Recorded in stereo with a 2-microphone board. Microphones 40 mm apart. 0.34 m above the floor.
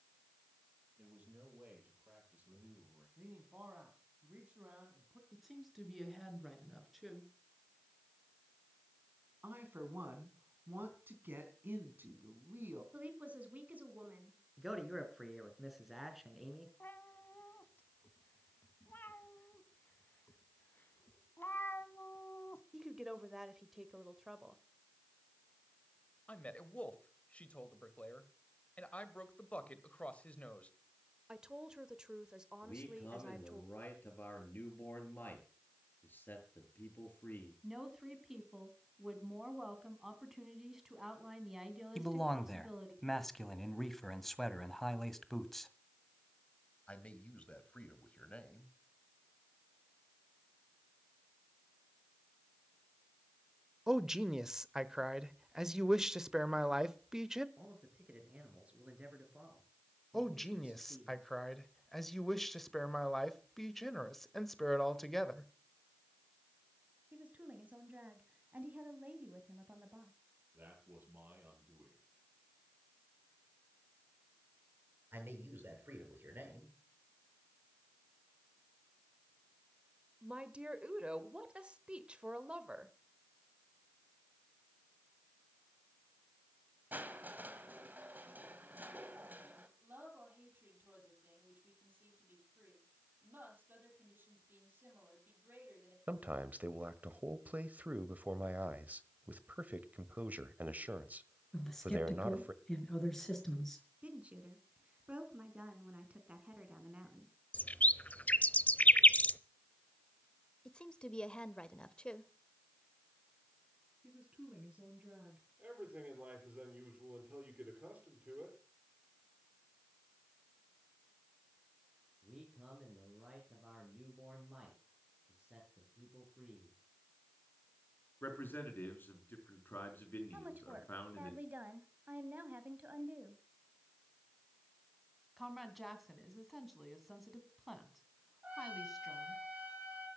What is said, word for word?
There was no way to practice maneuver. Leaning far out, he reached around and put... It seems to be a hand right enough, too. I, for one, want to get into the real... Philippe was as weak as a woman. Go to Europe for a year with Missus Ashe and Amy. He could get over that if he'd take a little trouble. I met a wolf, she told the bricklayer, and I broke the bucket across his nose. I told her the truth as honestly as I've told her. We come in the right of our newborn might to set the people free. No three people would more welcome opportunities to outline the idealistic He belonged there, masculine in reefer and sweater and high-laced boots. I may use that freedom with your name. Oh, genius, I cried. As you wish to spare my life, Beechit? All of the ticketed animals will endeavor to follow. Oh, genius, I cried. As you wish to spare my life, be generous and spare it all together. He was tooling his own drag, and he had a lady with him up on the bus. That was my undoing. I may use that freedom with your name. My dear Udo, what a speech for a lover. Love or hatred towards a thing which we conceive to be free must, other conditions being similar, be greater than... Sometimes they will act a whole play through before my eyes, with perfect composure and assurance. The for they are not afraid. In other systems. Didn't shooter. Broke my gun when I took that header down the mountain. It seems to be a hand right enough, too. He was tooling his own drag. Everything in life is unusual until you get accustomed to it. We come in the right of our newborn might to set the people free. Representatives of different tribes of Indians How much work, are found sadly in done, I am now having to undo. Comrade Jackson is essentially a sensitive plant, highly strung.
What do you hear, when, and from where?
1.0 s a man speaking: 45° right (ahead or behind), 8.5 m; by 3.1 s 50° right (ahead or behind), 7.5 m
3.2 s a man speaking: 50° right (ahead or behind), 3.5 m
5.3 s a woman speaking: 5° right (ahead or behind), 5 m
9.4 s a woman speaking: 70° right (ahead or behind), 4 m
12.9 s a woman speaking: 45° right (ahead or behind), 3.5 m
14.6 s a man speaking: 5° right (ahead or behind), 3.5 m
16.8 s a cat meowing: 70° left (ahead or behind), 1.2 m
22.7 s a woman speaking: 10° right (ahead or behind), 1.2 m
26.3 s a man speaking: 40° left (ahead or behind), 1.8 m
31.3 s a woman speaking: 20° right (ahead or behind), 1.3 m
32.6 s a man speaking: 55° left (ahead or behind), 5.5 m
37.6 s a woman speaking: 10° right (ahead or behind), 3.5 m
42.0 s a man speaking: 5° left (ahead or behind), 1.6 m
46.9 s a man speaking: 35° left (ahead or behind), 2 m
53.9 s a man speaking: 15° right (ahead or behind), 0.8 m
57.6 s a man speaking: 35° right (ahead or behind), 4 m
60.1 s a man speaking: 5° left (ahead or behind), 1.3 m
67.1 s a woman speaking: 45° right (ahead or behind), 1.8 m
70.5 s a man speaking: 60° right (ahead or behind), 7.5 m
75.1 s a man speaking: 75° right (ahead or behind), 8 m
80.2 s a woman speaking: 30° right (ahead or behind), 1.1 m
86.9 s crushing: 55° right (ahead or behind), 2.5 m
89.8 s a woman speaking: 65° right (ahead or behind), 9 m
96.1 s a man speaking: 45° right (ahead or behind), 1.4 m
101.5 s a man speaking: 10° left (ahead or behind), 5 m
104.0 s a woman speaking: 40° right (ahead or behind), 3 m
107.5 s a bird: 45° left (ahead or behind), 0.7 m
110.7 s a woman speaking: 30° left (ahead or behind), 1.0 m
114.0 s a woman speaking: 35° right (ahead or behind), 8.5 m
115.6 s a man speaking: 40° right (ahead or behind), 9 m
122.2 s a man speaking: 20° right (ahead or behind), 5 m
128.2 s a man speaking: 70° left (ahead or behind), 5 m
130.3 s a woman speaking: 55° right (ahead or behind), 2.5 m
135.4 s a woman speaking: centre (ahead or behind), 3 m
138.4 s a trumpet: 40° right (ahead or behind), 8.5 m